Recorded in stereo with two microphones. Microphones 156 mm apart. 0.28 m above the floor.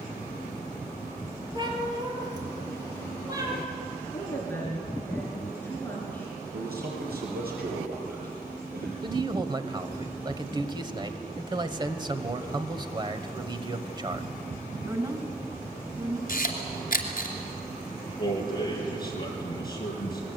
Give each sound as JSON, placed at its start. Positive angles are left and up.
{"t": 1.6, "sound": "a cat meowing", "side_deg": -30, "distance_m": 2.5}
{"t": 4.1, "sound": "a woman speaking", "side_deg": 10, "distance_m": 3.5}
{"t": 6.5, "sound": "a man speaking", "side_deg": -75, "distance_m": 7.0}
{"t": 9.0, "sound": "a man speaking", "side_deg": -30, "distance_m": 1.3}
{"t": 14.8, "sound": "a woman speaking", "side_deg": -20, "distance_m": 3.0}
{"t": 16.3, "sound": "a camera shutter", "side_deg": 60, "distance_m": 2.5}
{"t": 18.2, "sound": "a man speaking", "side_deg": 30, "distance_m": 5.5}